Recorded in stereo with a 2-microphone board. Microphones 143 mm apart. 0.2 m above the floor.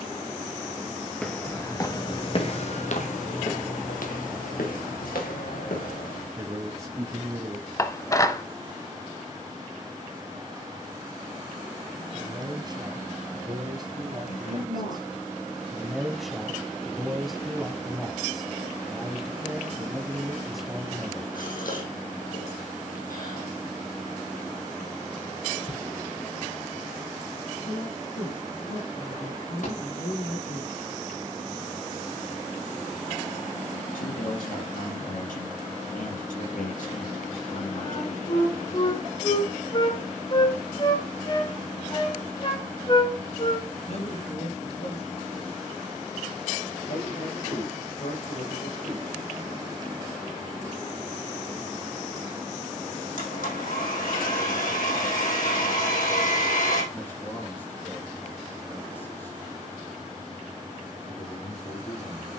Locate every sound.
1.2 s footsteps: 5° left (ahead or behind), 1.9 m; by 6.3 s 85° left, 5 m
6.4 s a man speaking: 25° right (ahead or behind), 1.3 m
7.8 s dishes clattering: 25° left (ahead or behind), 0.7 m
12.1 s a man speaking: 30° right (ahead or behind), 1.6 m
14.3 s a woman speaking: 65° left (ahead or behind), 5 m
15.7 s a man speaking: centre (ahead or behind), 1.4 m
21.4 s a gasp: 75° left (ahead or behind), 3.5 m
25.7 s a whoosh: 35° left (ahead or behind), 2.5 m
27.6 s a woman speaking: 55° left (ahead or behind), 6 m
29.6 s a thud: 65° left (ahead or behind), 7 m
33.9 s a man speaking: 70° left (ahead or behind), 4 m
37.9 s a flute: 40° left (ahead or behind), 3 m
43.9 s a woman speaking: 50° left (ahead or behind), 2.5 m
46.9 s a man speaking: 75° left (ahead or behind), 6 m
53.2 s a blender: 75° left (ahead or behind), 4.5 m
56.9 s a man speaking: 15° left (ahead or behind), 3 m
61.1 s a man speaking: 55° left (ahead or behind), 5 m